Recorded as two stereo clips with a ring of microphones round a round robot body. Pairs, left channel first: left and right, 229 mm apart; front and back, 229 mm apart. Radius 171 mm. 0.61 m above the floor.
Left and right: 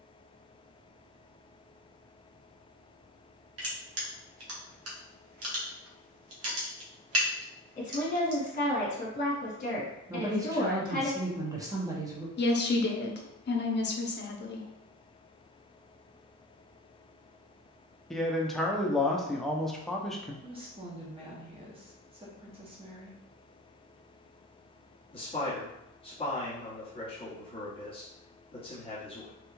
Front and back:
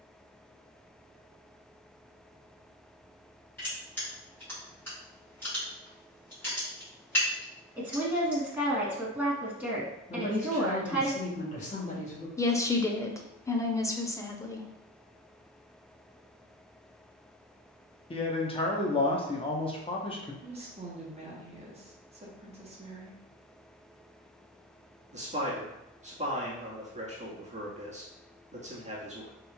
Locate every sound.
3.6 s crushing: 80° right, 1.0 m
7.8 s a woman speaking: 95° left, 1.2 m
10.1 s a woman speaking: 25° right, 0.9 m
12.4 s a woman speaking: 75° left, 0.7 m
18.1 s a man speaking: 5° left, 0.6 m
20.4 s a woman speaking: 140° right, 0.7 m
25.1 s a man speaking: 140° left, 1.3 m